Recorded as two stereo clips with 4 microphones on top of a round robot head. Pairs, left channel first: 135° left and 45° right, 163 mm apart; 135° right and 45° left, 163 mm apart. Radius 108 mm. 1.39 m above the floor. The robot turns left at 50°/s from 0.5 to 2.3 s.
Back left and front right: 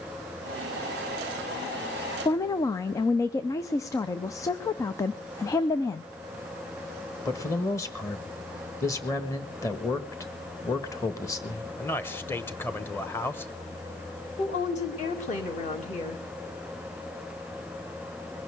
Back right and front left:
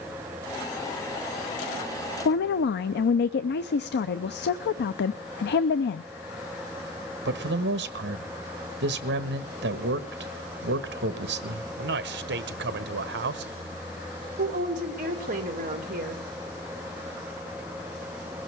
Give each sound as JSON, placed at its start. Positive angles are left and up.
{"t": 2.2, "sound": "a woman speaking", "azimuth_deg": -150, "distance_m": 0.6}
{"t": 7.2, "sound": "a man speaking", "azimuth_deg": 65, "distance_m": 1.4}
{"t": 11.8, "sound": "a man speaking", "azimuth_deg": 60, "distance_m": 1.1}
{"t": 14.4, "sound": "a woman speaking", "azimuth_deg": 85, "distance_m": 2.5}